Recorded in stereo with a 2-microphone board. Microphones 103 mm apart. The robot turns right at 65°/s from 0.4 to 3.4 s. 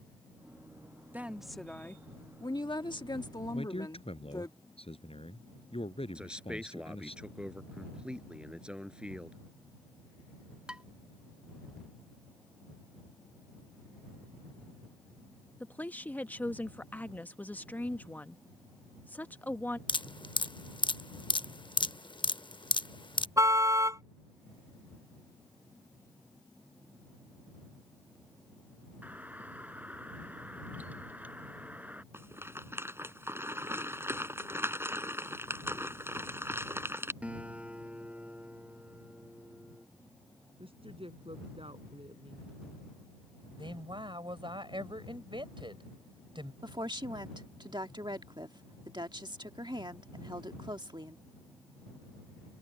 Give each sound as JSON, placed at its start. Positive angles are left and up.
{"t": 1.1, "sound": "a woman speaking", "azimuth_deg": -25}
{"t": 3.5, "sound": "a man speaking", "side_deg": 85}
{"t": 6.2, "sound": "a man speaking", "side_deg": -10}
{"t": 10.7, "sound": "dishes clattering", "side_deg": -10}
{"t": 15.6, "sound": "a woman speaking", "side_deg": 15}
{"t": 19.9, "sound": "dripping", "side_deg": 55}
{"t": 23.4, "sound": "a car horn", "side_deg": -35}
{"t": 29.0, "sound": "a doorbell", "side_deg": -15}
{"t": 32.1, "sound": "a rattle", "side_deg": -25}
{"t": 37.2, "sound": "a guitar", "side_deg": -15}
{"t": 40.6, "sound": "a woman speaking", "side_deg": -75}
{"t": 43.6, "sound": "a woman speaking", "side_deg": -60}
{"t": 46.6, "sound": "a woman speaking", "side_deg": -55}